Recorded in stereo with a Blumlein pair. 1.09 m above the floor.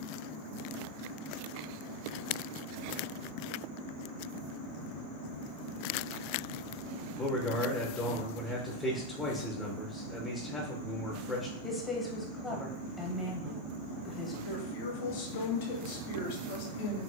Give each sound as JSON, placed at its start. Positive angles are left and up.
{"t": 7.2, "sound": "a man speaking", "azimuth_deg": 20, "distance_m": 0.7}
{"t": 11.6, "sound": "a woman speaking", "azimuth_deg": 15, "distance_m": 0.8}
{"t": 14.4, "sound": "a woman speaking", "azimuth_deg": 50, "distance_m": 0.7}